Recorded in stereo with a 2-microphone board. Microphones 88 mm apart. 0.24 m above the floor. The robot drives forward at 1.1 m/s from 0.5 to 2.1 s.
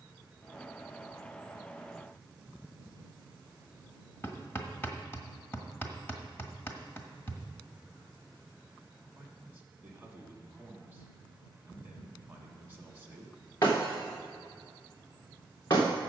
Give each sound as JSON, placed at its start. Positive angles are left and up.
{"t": 4.2, "sound": "hammering", "side_deg": 25, "distance_m": 1.3}
{"t": 9.2, "sound": "a man speaking", "side_deg": -25, "distance_m": 1.9}
{"t": 13.6, "sound": "breaking glass", "side_deg": 35, "distance_m": 2.5}